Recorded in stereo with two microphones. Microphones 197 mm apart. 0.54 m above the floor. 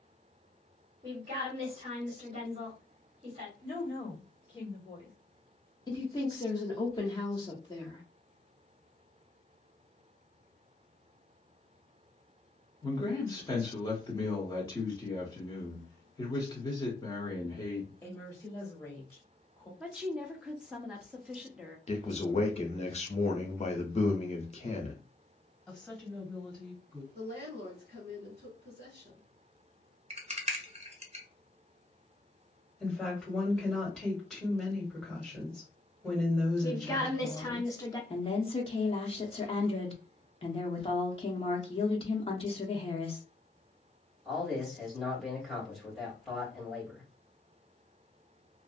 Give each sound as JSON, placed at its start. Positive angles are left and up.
{"t": 1.0, "sound": "a woman speaking", "side_deg": -35, "distance_m": 1.5}
{"t": 3.6, "sound": "a woman speaking", "side_deg": 20, "distance_m": 1.7}
{"t": 5.9, "sound": "a woman speaking", "side_deg": 20, "distance_m": 0.9}
{"t": 12.8, "sound": "a man speaking", "side_deg": 20, "distance_m": 1.2}
{"t": 18.0, "sound": "a woman speaking", "side_deg": 10, "distance_m": 1.1}
{"t": 19.8, "sound": "a woman speaking", "side_deg": -5, "distance_m": 0.7}
{"t": 21.9, "sound": "a man speaking", "side_deg": 35, "distance_m": 0.7}
{"t": 25.7, "sound": "a woman speaking", "side_deg": 5, "distance_m": 2.0}
{"t": 27.1, "sound": "a woman speaking", "side_deg": -50, "distance_m": 1.3}
{"t": 30.1, "sound": "a rattle", "side_deg": -30, "distance_m": 0.6}
{"t": 32.8, "sound": "a woman speaking", "side_deg": 5, "distance_m": 1.9}
{"t": 36.6, "sound": "a woman speaking", "side_deg": 15, "distance_m": 0.7}
{"t": 38.1, "sound": "a woman speaking", "side_deg": 30, "distance_m": 0.8}
{"t": 44.2, "sound": "a man speaking", "side_deg": 0, "distance_m": 1.6}